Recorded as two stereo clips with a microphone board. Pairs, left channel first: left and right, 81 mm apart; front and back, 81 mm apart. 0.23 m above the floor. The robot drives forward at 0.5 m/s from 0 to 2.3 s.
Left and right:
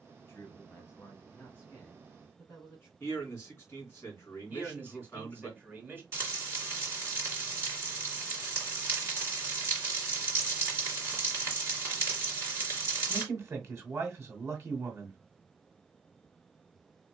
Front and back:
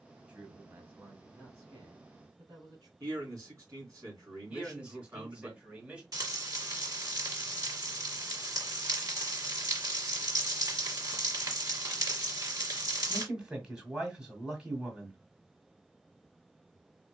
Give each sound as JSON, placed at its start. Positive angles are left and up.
{"t": 0.3, "sound": "a man speaking", "azimuth_deg": 115, "distance_m": 1.2}
{"t": 3.0, "sound": "a man speaking", "azimuth_deg": 145, "distance_m": 3.0}
{"t": 4.5, "sound": "a man speaking", "azimuth_deg": -120, "distance_m": 1.6}
{"t": 6.1, "sound": "frying", "azimuth_deg": -145, "distance_m": 2.5}
{"t": 13.1, "sound": "a man speaking", "azimuth_deg": -110, "distance_m": 1.8}